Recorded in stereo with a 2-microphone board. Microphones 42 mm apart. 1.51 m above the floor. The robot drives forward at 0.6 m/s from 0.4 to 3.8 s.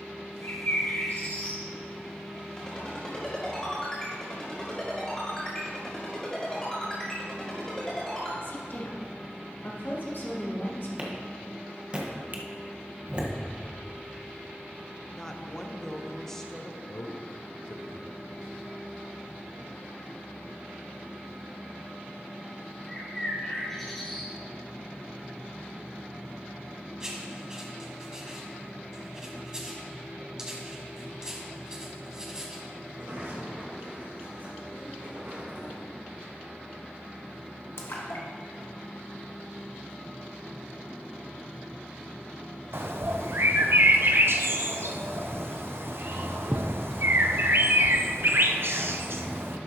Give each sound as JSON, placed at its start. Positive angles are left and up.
{"t": 0.4, "sound": "a bird", "side_deg": 60, "distance_m": 2.5}
{"t": 2.6, "sound": "a ringtone", "side_deg": 25, "distance_m": 3.0}
{"t": 8.4, "sound": "a woman speaking", "side_deg": 55, "distance_m": 1.7}
{"t": 11.0, "sound": "a clap", "side_deg": -25, "distance_m": 1.3}
{"t": 12.3, "sound": "a finger snap", "side_deg": -40, "distance_m": 1.0}
{"t": 15.1, "sound": "a woman speaking", "side_deg": 15, "distance_m": 0.9}
{"t": 16.9, "sound": "a man speaking", "side_deg": 80, "distance_m": 0.5}
{"t": 22.9, "sound": "a bird", "side_deg": 10, "distance_m": 3.5}
{"t": 27.0, "sound": "writing", "side_deg": -15, "distance_m": 1.5}
{"t": 32.9, "sound": "a sliding door", "side_deg": -80, "distance_m": 3.5}
{"t": 37.8, "sound": "a splash", "side_deg": 80, "distance_m": 1.1}
{"t": 42.7, "sound": "a bird", "side_deg": -65, "distance_m": 0.5}